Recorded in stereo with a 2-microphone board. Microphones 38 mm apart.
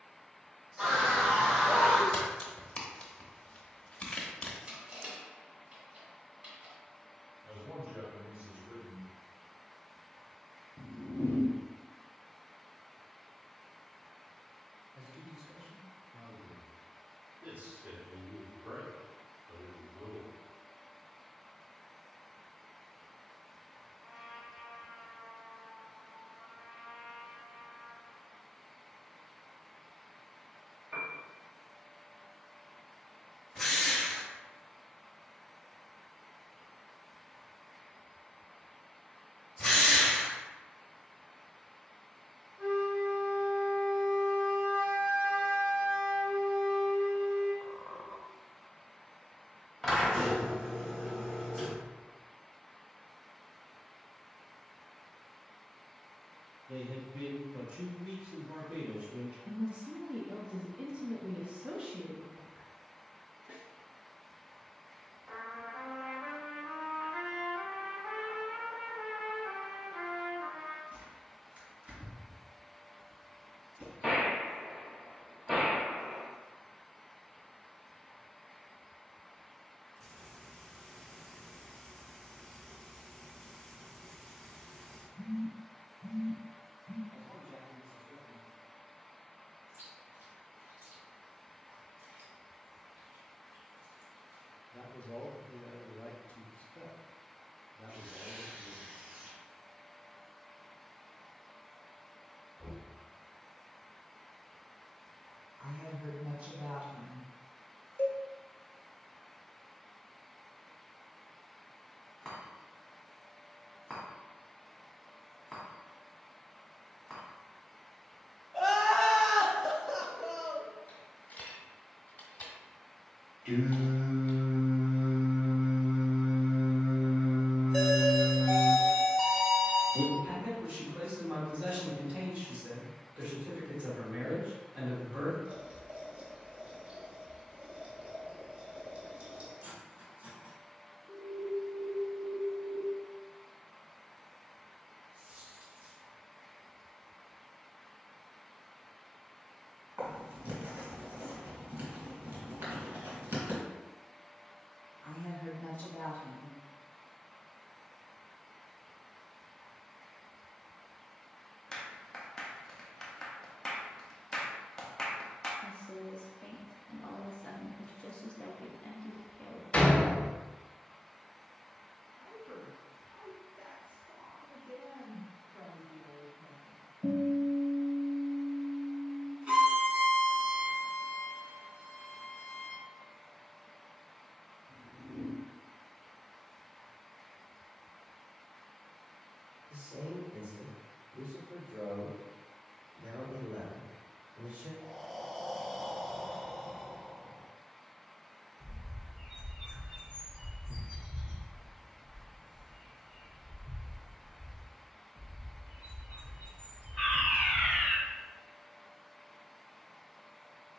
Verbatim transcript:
As one Japanese has written, S P discussion? Not really. It's scheduled with Craig, but it will be. They have been for two weeks in Barbados, Winter. And when somebody else is intimately associated with that. That was all that they had a right to expect. That was all that was. I had heard much about him. The packet which she placed in my possession contains, she said, the certificates of her marriage and of the birth. I had heard much about him. My soul was faint, and all of a sudden it was just as though he had emptied the pail of Piper, pipe that song again, groans the old man. The same instant, Lucifer drove down eleven, and the ship.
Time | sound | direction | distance
0.8 | a scream | 25° right (ahead or behind) | 1.8 m
2.1 | a crack | 30° left (ahead or behind) | 0.9 m
4.7 | crushing | 30° right (ahead or behind) | 1.8 m
7.4 | a man speaking | 40° right (ahead or behind) | 1.9 m
10.8 | a whoosh | 80° left | 0.7 m
14.9 | a man speaking | 10° right (ahead or behind) | 1.3 m
17.4 | a man speaking | 55° right (ahead or behind) | 1.8 m
24.0 | a trumpet | 15° right (ahead or behind) | 0.9 m
30.9 | a piano | 45° right (ahead or behind) | 1.1 m
33.5 | a drill | 5° left (ahead or behind) | 0.9 m
39.6 | a drill | 20° left (ahead or behind) | 1.4 m
42.6 | a flute | 30° right (ahead or behind) | 1.3 m
47.6 | a squeak | 25° left (ahead or behind) | 0.5 m
49.8 | a drill | 5° left (ahead or behind) | 1.6 m
56.7 | a man speaking | 35° right (ahead or behind) | 1.2 m
59.5 | a woman speaking | 25° right (ahead or behind) | 0.6 m
63.5 | a snare drum | 40° right (ahead or behind) | 1.4 m
65.3 | a trumpet | 30° right (ahead or behind) | 1.2 m
70.9 | tearing paper | 35° right (ahead or behind) | 1.9 m
74.0 | a gunshot | 5° right (ahead or behind) | 1.6 m
80.0 | frying | 10° left (ahead or behind) | 1.1 m
85.2 | a phone buzzing | 15° right (ahead or behind) | 0.8 m
87.1 | a man speaking | 20° right (ahead or behind) | 1.9 m
89.7 | chewing | 75° right (ahead or behind) | 1.5 m
94.7 | a man speaking | 40° left (ahead or behind) | 0.7 m
97.9 | tearing paper | 35° right (ahead or behind) | 1.9 m
102.6 | knocking | 50° right (ahead or behind) | 1.7 m
105.6 | a woman speaking | 40° right (ahead or behind) | 2 m
108.0 | a cowbell | 55° left (ahead or behind) | 0.7 m
112.2 | a chime | 10° left (ahead or behind) | 1.8 m
118.5 | crying | 5° right (ahead or behind) | 0.7 m
120.9 | a dropped coin | 45° left (ahead or behind) | 1.3 m
123.5 | singing | 25° right (ahead or behind) | 1.9 m
127.7 | a doorbell | 5° left (ahead or behind) | 1.3 m
130.1 | a man speaking | 35° right (ahead or behind) | 2.0 m
135.5 | boiling | 40° right (ahead or behind) | 1.5 m
139.6 | cutlery clinking | 45° right (ahead or behind) | 1.8 m
141.1 | an alarm | 40° right (ahead or behind) | 1.6 m
145.1 | a dropped coin | 50° right (ahead or behind) | 1.7 m
150.0 | writing | 75° right (ahead or behind) | 1.7 m
155.0 | a woman speaking | 55° left (ahead or behind) | 1.0 m
161.7 | a clap | 15° left (ahead or behind) | 0.7 m
165.6 | a woman speaking | 30° left (ahead or behind) | 0.6 m
169.7 | a door slam | 30° left (ahead or behind) | 0.7 m
172.2 | a woman speaking | 40° right (ahead or behind) | 1.1 m
177.0 | a guitar | 70° right (ahead or behind) | 2 m
179.5 | a violin | 30° right (ahead or behind) | 1.4 m
184.7 | a whoosh | 10° right (ahead or behind) | 1.1 m
189.7 | a man speaking | 65° right (ahead or behind) | 1.6 m
194.8 | breathing | centre (ahead or behind) | 0.5 m
198.6 | a bird | 15° right (ahead or behind) | 1.6 m
205.2 | a bird | 60° right (ahead or behind) | 0.7 m
207.0 | a fire alarm | 10° left (ahead or behind) | 1.4 m